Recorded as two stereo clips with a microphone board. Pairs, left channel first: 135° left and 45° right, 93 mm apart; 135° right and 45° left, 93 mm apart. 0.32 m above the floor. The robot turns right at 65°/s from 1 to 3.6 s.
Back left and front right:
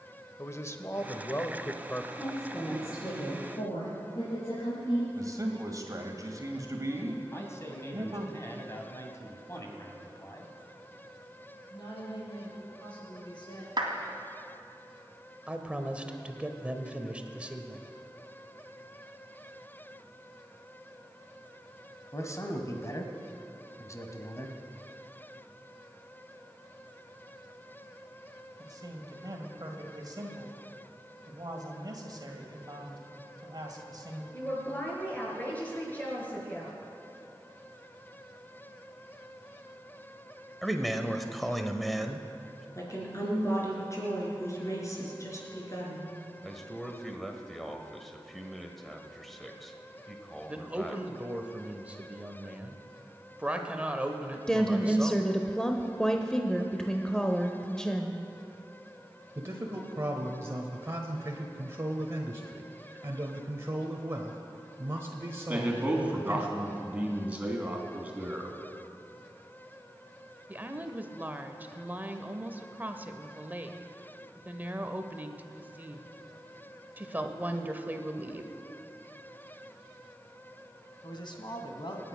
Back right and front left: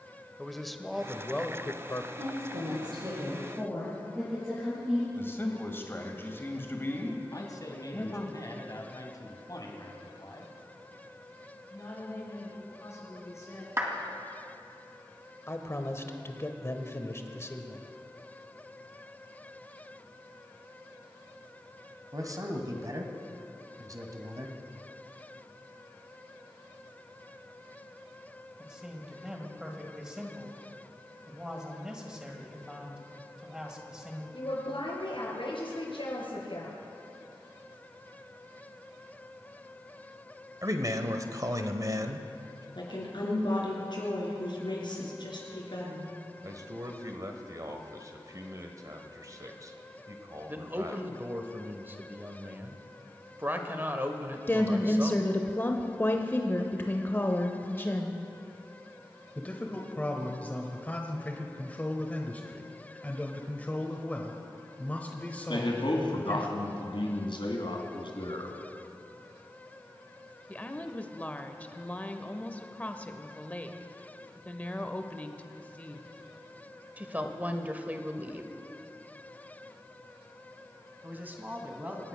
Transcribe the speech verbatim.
It was a small but well-equipped carpet. That's figure four. If it's a company, The simplest strategy seems to be I'd say make its own head about nineteen twenty might look like. Not anything could possibly be said. I promised to get them finished this evening. Well, this song would be better, observed another. It seemed to him perfectly simple. It wasn't necessary to Tom to ask the same. You were blindly, outrageously jealous of him. Every man worth calling a man. Like an unembodied joy whose race has just begun. As Dorothy left the office a few minutes after six, he called Then her open back. The door for me, said the young man, for I cannot open it Danton inserted a plump, white finger between collar and chin. The difficult problems of the concentrated control of industry and of the control of wealth must be solved. They had both forgotten that the demon Zadok was there. The island was large, and lying almost across it was a lake, with a narrow opening to the sea. She felt wonderfully relieved. It was a small but well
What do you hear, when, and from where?
0.4 s a man speaking: 135° left, 0.9 m; by 2.1 s 155° right, 0.9 m
2.2 s a woman speaking: 40° left, 5.5 m; by 5.1 s 135° left, 5.5 m
5.2 s a man speaking: 80° right, 2 m
7.3 s a man speaking: 170° right, 2.5 m
11.7 s a woman speaking: 165° left, 5.5 m
13.8 s a clap: 10° right, 2 m
15.5 s a man speaking: 110° right, 1.2 m
22.1 s a man speaking: 85° left, 1.7 m
28.6 s a man speaking: 35° right, 2 m
34.3 s a woman speaking: 155° right, 5 m
40.6 s a man speaking: 45° left, 1.0 m
42.8 s a woman speaking: 170° right, 4.5 m
46.4 s a man speaking: 50° left, 1.4 m
50.5 s a man speaking: 15° left, 1.2 m
54.5 s a woman speaking: 150° right, 0.9 m
59.4 s a man speaking: 75° right, 1.2 m
65.5 s a man speaking: 120° right, 3 m
70.5 s a woman speaking: 85° right, 0.9 m
77.0 s a woman speaking: 5° right, 1.0 m
81.0 s a man speaking: 115° left, 2 m